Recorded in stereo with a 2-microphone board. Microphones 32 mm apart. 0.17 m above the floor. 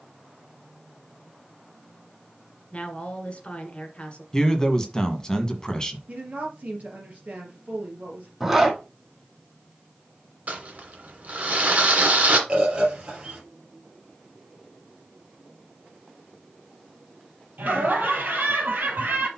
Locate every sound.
2.7 s a woman speaking: 35° left (ahead or behind), 2 m
4.3 s a man speaking: 20° left (ahead or behind), 1.2 m
6.1 s a woman speaking: 45° right (ahead or behind), 3.5 m
8.4 s a zipper: 10° right (ahead or behind), 4 m
10.5 s crumpling: 45° right (ahead or behind), 2.5 m
12.5 s a bird: 35° right (ahead or behind), 3 m
17.6 s laughter: 65° right (ahead or behind), 3.5 m